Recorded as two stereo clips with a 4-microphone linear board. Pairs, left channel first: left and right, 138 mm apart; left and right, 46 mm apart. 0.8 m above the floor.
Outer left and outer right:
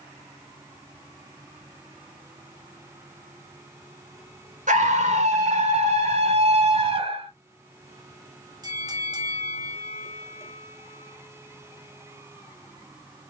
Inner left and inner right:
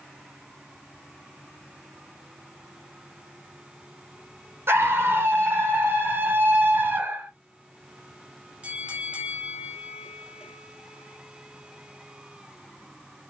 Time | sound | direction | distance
4.7 | a scream | 65° right (ahead or behind) | 3.5 m
8.6 | a bell | 25° right (ahead or behind) | 1.6 m